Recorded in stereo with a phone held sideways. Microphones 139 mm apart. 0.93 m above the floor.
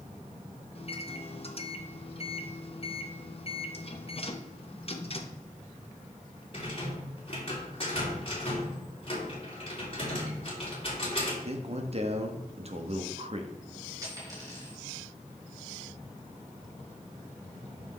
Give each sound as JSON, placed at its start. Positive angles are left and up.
{"t": 0.8, "sound": "a microwave", "side_deg": 45, "distance_m": 1.0}
{"t": 6.5, "sound": "a rattle", "side_deg": 45, "distance_m": 3.0}
{"t": 11.4, "sound": "a man speaking", "side_deg": -50, "distance_m": 1.4}
{"t": 14.0, "sound": "a dropped coin", "side_deg": -25, "distance_m": 5.0}